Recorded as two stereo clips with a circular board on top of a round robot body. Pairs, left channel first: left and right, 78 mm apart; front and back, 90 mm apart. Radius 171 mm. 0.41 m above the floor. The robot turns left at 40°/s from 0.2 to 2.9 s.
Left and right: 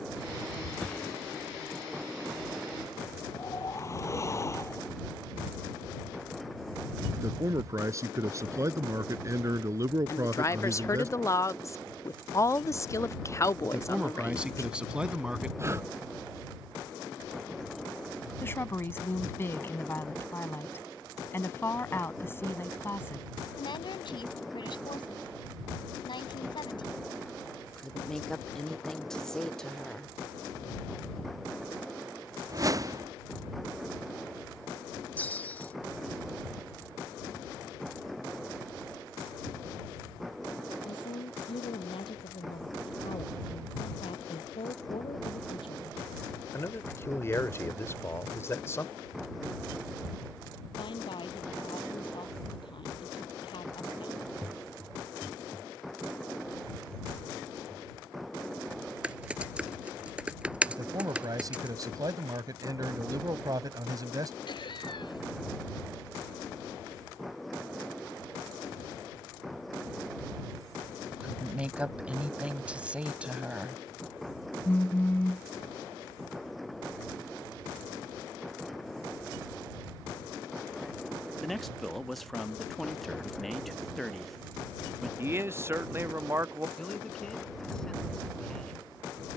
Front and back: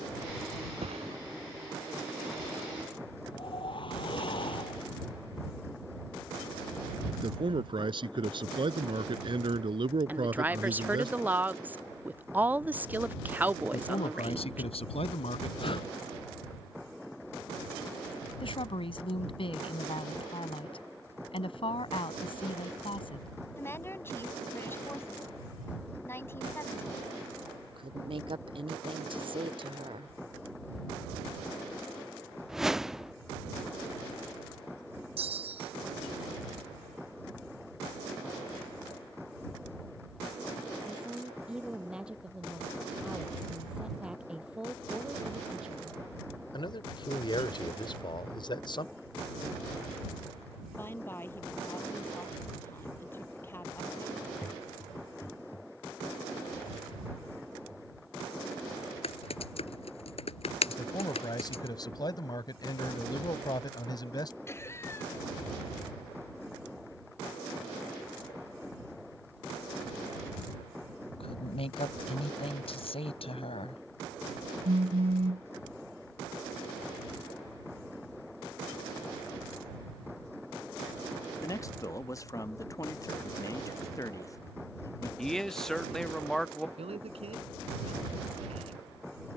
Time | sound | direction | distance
0.8 | a thud | 170° left | ?
3.3 | a whoosh | 35° left | ?
7.1 | a man speaking | 145° right | ?
10.1 | a woman speaking | 115° left | ?
13.6 | a man speaking | 10° right | ?
15.6 | breathing | 30° right | ?
18.4 | a woman speaking | 25° left | ?
23.6 | a woman speaking | 65° left | ?
27.8 | a woman speaking | 170° left | ?
32.5 | a whoosh | 95° right | ?
35.2 | a bell | 165° left | ?
40.9 | a woman speaking | 100° left | ?
46.5 | a man speaking | 35° left | ?
50.8 | a woman speaking | 70° left | ?
54.4 | footsteps | 5° left | ?
59.0 | typing on a keyboard | 15° right | ?
60.7 | a man speaking | 45° right | ?
64.5 | laughter | 65° left | ?
71.2 | a woman speaking | 15° right | ?
74.7 | a phone buzzing | 165° left | ?
81.4 | a man speaking | 5° left | ?
85.2 | a man speaking | 80° right | ?
86.8 | a man speaking | 170° left | ?